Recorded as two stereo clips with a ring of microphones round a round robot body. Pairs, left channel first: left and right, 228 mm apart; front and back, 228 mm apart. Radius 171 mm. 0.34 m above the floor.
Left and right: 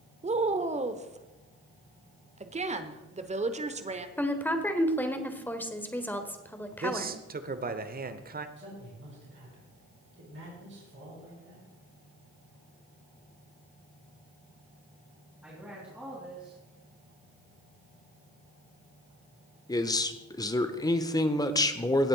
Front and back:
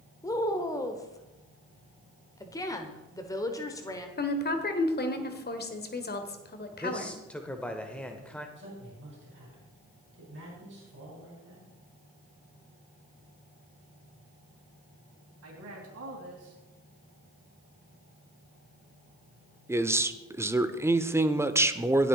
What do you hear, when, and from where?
0.2 s a woman speaking: 65° right, 1.1 m
4.2 s a woman speaking: 10° left, 1.7 m
6.7 s a man speaking: 85° right, 1.0 m
8.6 s a man speaking: 135° right, 4.5 m
15.4 s a man speaking: 175° right, 3 m
19.7 s a man speaking: 125° left, 0.8 m